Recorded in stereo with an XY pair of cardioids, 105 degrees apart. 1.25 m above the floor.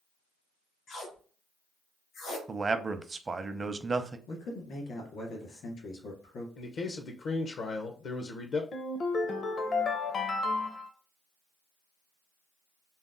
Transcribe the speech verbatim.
The labyrinth spider knows nothing. We couldn't make out whether the sentries were pro... In the case of the Crane trial, there was a reduction...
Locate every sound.
0.9 s tape being pulled: 65° left, 1.6 m
2.5 s a man speaking: 30° right, 0.6 m
4.3 s a man speaking: 70° left, 2 m
6.6 s a man speaking: 60° left, 0.7 m
8.7 s a ringtone: 45° left, 0.7 m